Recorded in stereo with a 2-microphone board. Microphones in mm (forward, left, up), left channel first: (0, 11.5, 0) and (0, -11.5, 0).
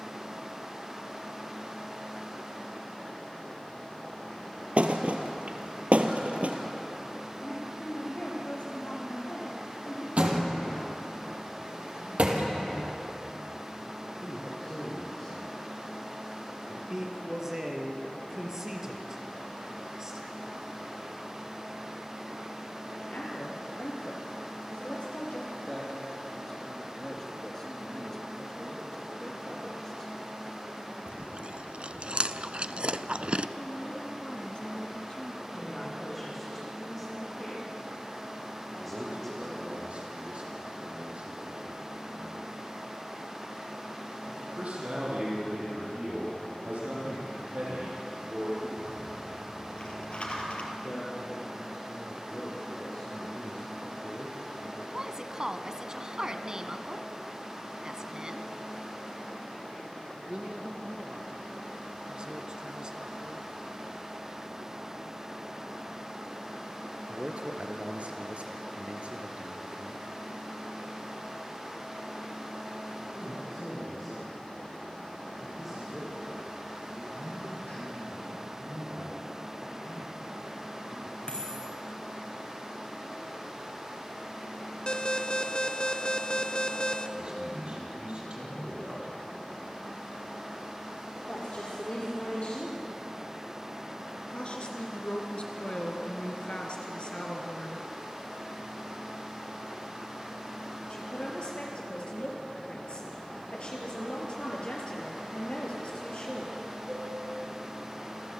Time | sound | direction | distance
4.8 | a thud | 70° right (ahead or behind) | 1.7 m
7.4 | a woman speaking | 70° left (ahead or behind) | 7.5 m
10.2 | a door slam | 65° right (ahead or behind) | 4 m
14.1 | a man speaking | 35° left (ahead or behind) | 5.5 m
16.9 | a man speaking | 20° right (ahead or behind) | 3.5 m
23.0 | a woman speaking | 70° left (ahead or behind) | 4.5 m
25.5 | a man speaking | 25° left (ahead or behind) | 3.5 m
31.1 | chewing | 55° right (ahead or behind) | 0.5 m
33.6 | a woman speaking | 35° left (ahead or behind) | 2 m
35.4 | a woman speaking | 5° left (ahead or behind) | 7 m
38.8 | a man speaking | 70° right (ahead or behind) | 6 m
44.3 | a man speaking | 80° right | 5.5 m
48.8 | a rattle | 55° left (ahead or behind) | 3.5 m
50.7 | a man speaking | 50° left (ahead or behind) | 3.5 m
54.9 | a woman speaking | 30° right (ahead or behind) | 1.2 m
60.3 | a man speaking | 40° right (ahead or behind) | 1.3 m
67.1 | a man speaking | 60° right (ahead or behind) | 2.5 m
73.0 | a man speaking | 10° right (ahead or behind) | 7 m
76.9 | a man speaking | 75° left (ahead or behind) | 6.5 m
81.3 | a dropped coin | 65° left (ahead or behind) | 4.5 m
84.9 | an alarm | 40° left (ahead or behind) | 1.1 m
87.2 | a man speaking | 40° right (ahead or behind) | 6 m
91.3 | a woman speaking | 55° left (ahead or behind) | 5.5 m
94.3 | a woman speaking | 45° left (ahead or behind) | 3 m
100.9 | a man speaking | 50° left (ahead or behind) | 4.5 m
106.9 | a cowbell | 35° right (ahead or behind) | 9.5 m